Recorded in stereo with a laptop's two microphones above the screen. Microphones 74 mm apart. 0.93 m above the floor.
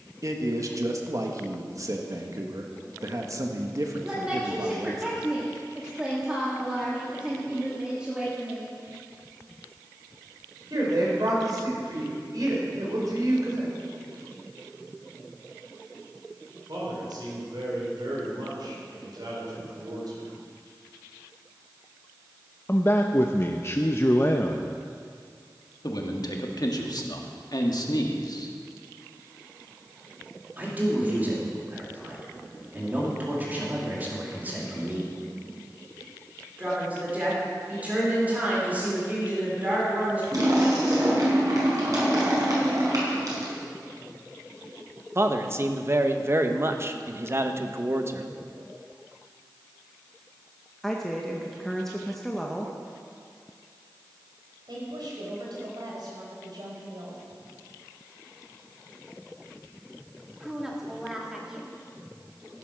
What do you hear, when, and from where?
0.2 s a man speaking: 50° right (ahead or behind), 1.4 m
4.0 s a woman speaking: 15° right (ahead or behind), 1.4 m
10.7 s a woman speaking: 55° right (ahead or behind), 4.5 m
16.7 s a man speaking: 70° right (ahead or behind), 4 m
22.7 s a man speaking: 35° left (ahead or behind), 0.6 m
25.8 s a man speaking: 65° left (ahead or behind), 1.6 m
30.6 s a man speaking: 25° right (ahead or behind), 2 m
36.6 s a woman speaking: 20° right (ahead or behind), 3.5 m
40.3 s a splash: 50° right (ahead or behind), 5 m
45.1 s a man speaking: 35° right (ahead or behind), 0.7 m
50.8 s a woman speaking: 5° left (ahead or behind), 0.8 m
54.7 s a woman speaking: 70° right (ahead or behind), 4 m
60.4 s a woman speaking: 5° right (ahead or behind), 2.5 m